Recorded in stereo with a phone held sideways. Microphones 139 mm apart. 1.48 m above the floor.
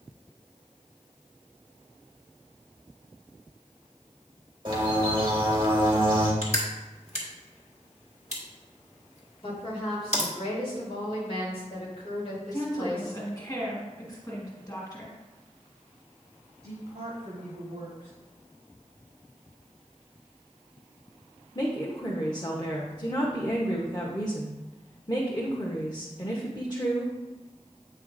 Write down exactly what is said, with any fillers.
But perhaps the greatest of all events that occurred at this place and care, exclaimed the doctor. Depart from evil works. Make inquiries, Albert. Do not be angry without reason. Make inquiries, and if it be true,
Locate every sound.
4.7 s a bird: 40° right (ahead or behind), 2.5 m
6.4 s crushing: 55° left (ahead or behind), 1.8 m
9.4 s a woman speaking: 45° left (ahead or behind), 3 m
12.5 s a woman speaking: 30° left (ahead or behind), 1.6 m
16.6 s a woman speaking: 60° right (ahead or behind), 1.5 m
21.6 s a woman speaking: 30° left (ahead or behind), 0.9 m